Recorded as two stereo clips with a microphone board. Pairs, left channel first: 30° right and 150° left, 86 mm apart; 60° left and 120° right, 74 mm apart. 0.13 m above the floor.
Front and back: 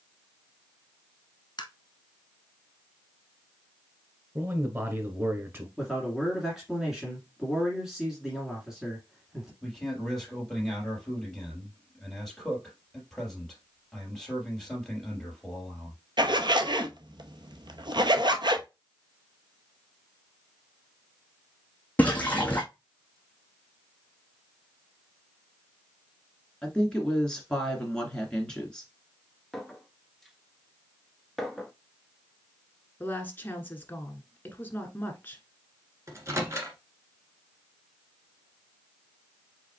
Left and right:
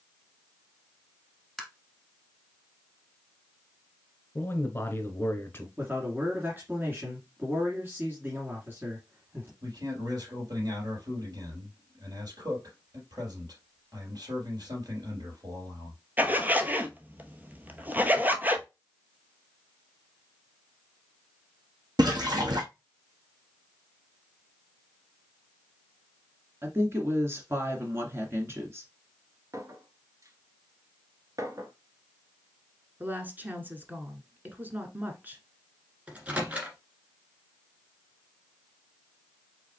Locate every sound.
1.6 s tapping: 30° right, 1.2 m
4.3 s a man speaking: 100° left, 1.3 m
5.8 s a man speaking: 130° right, 1.9 m
9.6 s a man speaking: 115° right, 3.5 m
16.2 s a zipper: 175° left, 0.7 m
22.0 s a splash: 100° right, 1.6 m
26.6 s a woman speaking: 105° right, 1.9 m
29.5 s a clink: 115° right, 0.9 m
33.0 s a woman speaking: 80° right, 1.3 m
36.1 s a microwave: straight behind, 1.7 m